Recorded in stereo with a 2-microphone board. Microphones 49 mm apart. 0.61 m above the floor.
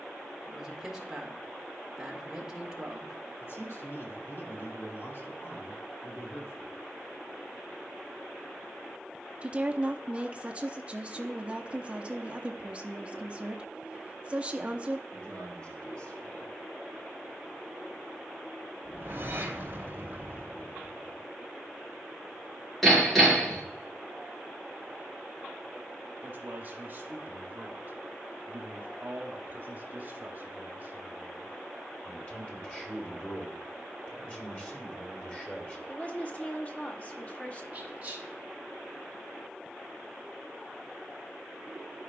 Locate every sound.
0.5 s a man speaking: 15° right (ahead or behind), 1.6 m
3.4 s a man speaking: 55° left (ahead or behind), 2.5 m
9.4 s a woman speaking: 25° right (ahead or behind), 0.6 m
15.1 s a man speaking: 20° left (ahead or behind), 4 m
18.8 s a whoosh: 40° right (ahead or behind), 2.5 m
22.8 s hammering: centre (ahead or behind), 3 m
26.2 s a man speaking: 40° right (ahead or behind), 1.7 m
32.0 s a man speaking: 30° left (ahead or behind), 2 m
35.9 s a woman speaking: 30° left (ahead or behind), 1.1 m
37.7 s whispering: 30° right (ahead or behind), 1.9 m